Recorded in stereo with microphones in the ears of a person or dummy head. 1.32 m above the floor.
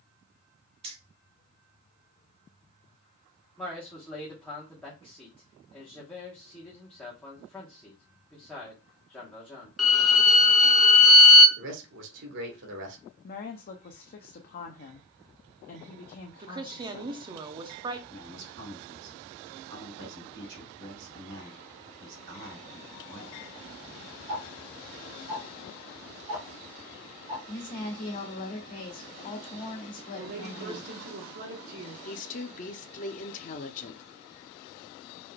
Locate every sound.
0.8 s keys jangling: 30° right (ahead or behind), 1.0 m
3.6 s a man speaking: 5° left (ahead or behind), 1.1 m
9.8 s a violin: centre (ahead or behind), 0.9 m
11.6 s a man speaking: 65° right (ahead or behind), 1.5 m
13.2 s a woman speaking: 45° left (ahead or behind), 0.6 m
16.4 s a woman speaking: 15° right (ahead or behind), 0.8 m
18.1 s a man speaking: 65° right (ahead or behind), 3 m
24.3 s ticking: 35° right (ahead or behind), 2.5 m
27.5 s a woman speaking: 45° left (ahead or behind), 1.6 m
30.2 s a woman speaking: 55° right (ahead or behind), 2.5 m
32.0 s a woman speaking: 40° left (ahead or behind), 0.7 m